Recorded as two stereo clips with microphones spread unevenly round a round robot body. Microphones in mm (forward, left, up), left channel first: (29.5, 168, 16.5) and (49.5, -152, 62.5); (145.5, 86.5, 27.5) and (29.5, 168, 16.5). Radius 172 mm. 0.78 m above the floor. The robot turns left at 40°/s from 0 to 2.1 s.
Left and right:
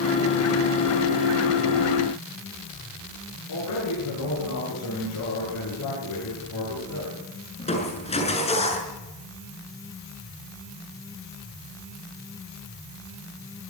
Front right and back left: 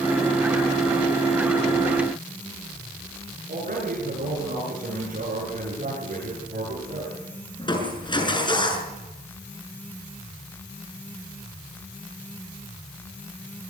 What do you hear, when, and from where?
3.5 s a man speaking: 135° left, 10 m
7.6 s crushing: 20° left, 7 m